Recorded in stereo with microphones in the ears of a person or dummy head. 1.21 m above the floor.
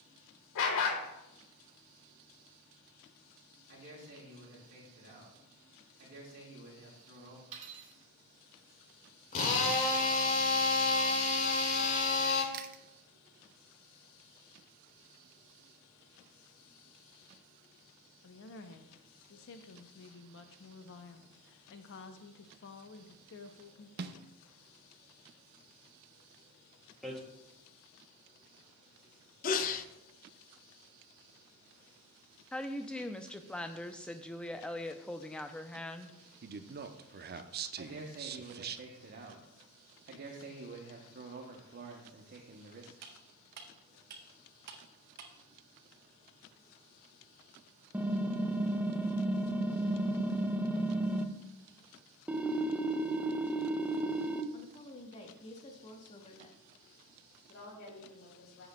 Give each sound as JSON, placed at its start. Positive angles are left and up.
{"t": 0.6, "sound": "a dog barking", "side_deg": 60, "distance_m": 1.5}
{"t": 3.7, "sound": "a man speaking", "side_deg": -50, "distance_m": 4.5}
{"t": 7.5, "sound": "cutlery clinking", "side_deg": -35, "distance_m": 2.0}
{"t": 9.3, "sound": "a drill", "side_deg": 45, "distance_m": 1.9}
{"t": 12.5, "sound": "chewing", "side_deg": -50, "distance_m": 0.7}
{"t": 18.2, "sound": "a woman speaking", "side_deg": 55, "distance_m": 0.8}
{"t": 24.0, "sound": "a snare drum", "side_deg": -50, "distance_m": 0.7}
{"t": 27.0, "sound": "hammering", "side_deg": 0, "distance_m": 1.7}
{"t": 29.4, "sound": "a sneeze", "side_deg": 40, "distance_m": 0.8}
{"t": 32.5, "sound": "a woman speaking", "side_deg": 5, "distance_m": 0.6}
{"t": 36.4, "sound": "a man speaking", "side_deg": -45, "distance_m": 0.7}
{"t": 37.8, "sound": "a man speaking", "side_deg": -45, "distance_m": 0.9}
{"t": 43.0, "sound": "cutlery clinking", "side_deg": -50, "distance_m": 0.9}
{"t": 47.9, "sound": "typing on a keyboard", "side_deg": -5, "distance_m": 0.6}
{"t": 54.5, "sound": "a woman speaking", "side_deg": 30, "distance_m": 1.3}
{"t": 57.5, "sound": "a woman speaking", "side_deg": 60, "distance_m": 2.5}